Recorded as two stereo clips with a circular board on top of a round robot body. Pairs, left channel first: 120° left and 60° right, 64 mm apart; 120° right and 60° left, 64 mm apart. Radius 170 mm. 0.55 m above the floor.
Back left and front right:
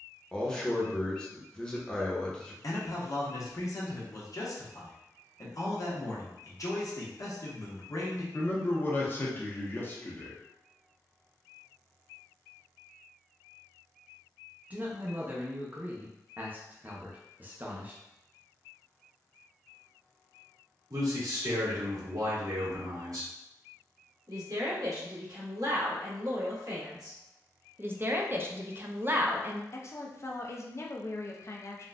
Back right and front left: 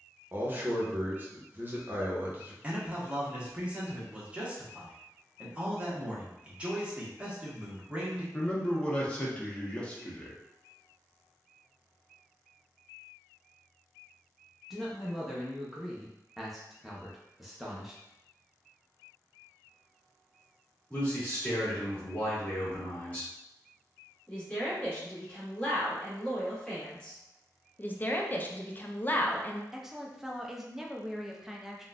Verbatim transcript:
All shorebirds that visit Iowa deserve. Anna Pavlovna's presentiment was justified, and all that morning a joyously festive mood reigned. Remember what I said to you yesterday. Do not my mother and you agree? Asked Albert, astonished. Lucy stared at him with widely open eyes. It is their ambition to become loud and loyal fans. It is their ambition to become loud and... Excellent fellow is never weary of kind action.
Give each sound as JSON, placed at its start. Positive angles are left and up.
{"t": 0.3, "sound": "a man speaking", "azimuth_deg": 55, "distance_m": 1.1}
{"t": 2.6, "sound": "a man speaking", "azimuth_deg": 125, "distance_m": 1.3}
{"t": 8.3, "sound": "a man speaking", "azimuth_deg": 170, "distance_m": 1.1}
{"t": 14.7, "sound": "a man speaking", "azimuth_deg": -25, "distance_m": 0.9}
{"t": 20.9, "sound": "a man speaking", "azimuth_deg": -55, "distance_m": 1.8}
{"t": 24.3, "sound": "a woman speaking", "azimuth_deg": -50, "distance_m": 1.6}
{"t": 27.8, "sound": "a woman speaking", "azimuth_deg": -85, "distance_m": 0.7}
{"t": 29.7, "sound": "a woman speaking", "azimuth_deg": 140, "distance_m": 0.8}